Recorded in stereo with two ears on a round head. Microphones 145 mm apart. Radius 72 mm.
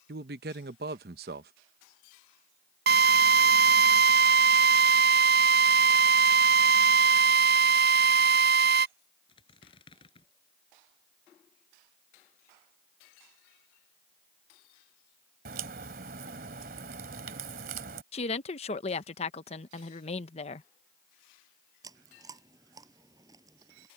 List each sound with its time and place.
0.1 s a man speaking: 70° right (ahead or behind)
2.9 s a drill: 70° right (ahead or behind)
9.3 s a squeak: 35° left (ahead or behind)
15.4 s a crack: 65° right (ahead or behind)
18.1 s a woman speaking: 40° left (ahead or behind)
21.8 s chewing: 25° right (ahead or behind)